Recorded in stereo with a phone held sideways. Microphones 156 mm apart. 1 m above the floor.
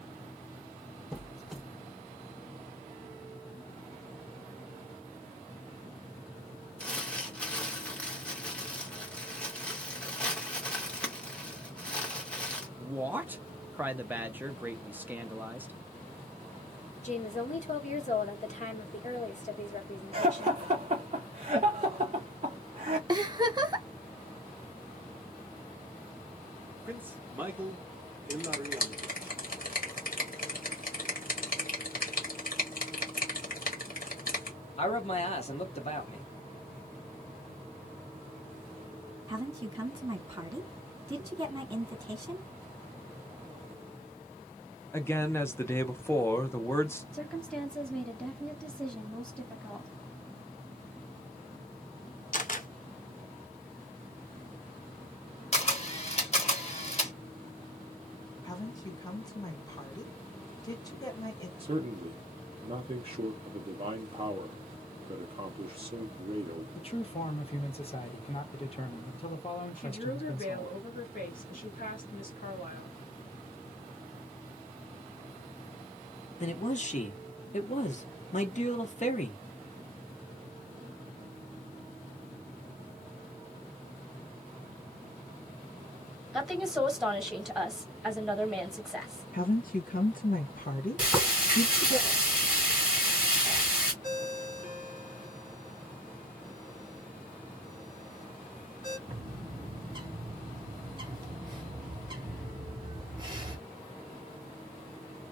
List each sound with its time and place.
1.1 s a squeak: centre (ahead or behind), 0.7 m
6.8 s crumpling: 10° left (ahead or behind), 0.9 m
12.8 s a man speaking: 10° right (ahead or behind), 0.6 m
17.0 s a woman speaking: 50° left (ahead or behind), 1.2 m
20.1 s laughter: 45° right (ahead or behind), 0.5 m
23.1 s a giggle: 30° right (ahead or behind), 0.6 m
26.9 s a man speaking: 10° right (ahead or behind), 1.0 m
28.3 s a finger snap: 65° left (ahead or behind), 1.3 m
34.8 s a man speaking: 40° left (ahead or behind), 1.0 m
39.3 s a woman speaking: 20° right (ahead or behind), 1.1 m
44.9 s a man speaking: 15° left (ahead or behind), 0.7 m
47.1 s a woman speaking: 5° left (ahead or behind), 1.2 m
52.3 s a camera shutter: 55° left (ahead or behind), 0.6 m
55.5 s a camera shutter: 45° left (ahead or behind), 1.1 m
58.4 s a woman speaking: 25° left (ahead or behind), 1.2 m
61.6 s a man speaking: 40° right (ahead or behind), 0.6 m
66.8 s a man speaking: 40° left (ahead or behind), 1.0 m
69.8 s a woman speaking: 55° left (ahead or behind), 1.6 m
76.4 s a man speaking: 50° left (ahead or behind), 1.0 m
86.3 s a woman speaking: 5° right (ahead or behind), 1.3 m
89.3 s a woman speaking: 60° left (ahead or behind), 0.5 m
91.0 s frying: 10° right (ahead or behind), 1.3 m
94.0 s a ringtone: 55° left (ahead or behind), 1.0 m
99.1 s a bird: 30° right (ahead or behind), 0.9 m